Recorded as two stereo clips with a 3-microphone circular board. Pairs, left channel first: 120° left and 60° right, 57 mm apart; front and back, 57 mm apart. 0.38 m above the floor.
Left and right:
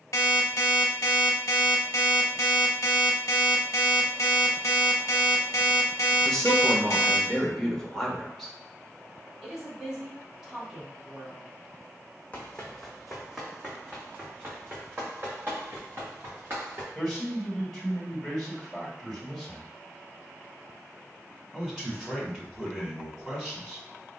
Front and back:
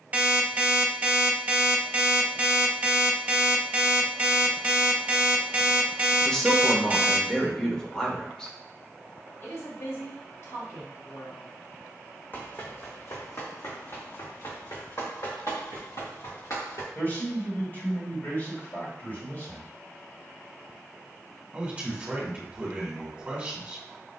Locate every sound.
0.1 s an alarm clock: 120° left, 0.7 m
6.2 s a man speaking: 50° left, 0.8 m
9.4 s a woman speaking: 20° left, 1.9 m
12.3 s running footsteps: 50° left, 1.2 m; by 16.9 s 15° right, 3.5 m
16.9 s a man speaking: 35° left, 2 m
21.5 s a man speaking: 160° right, 1.3 m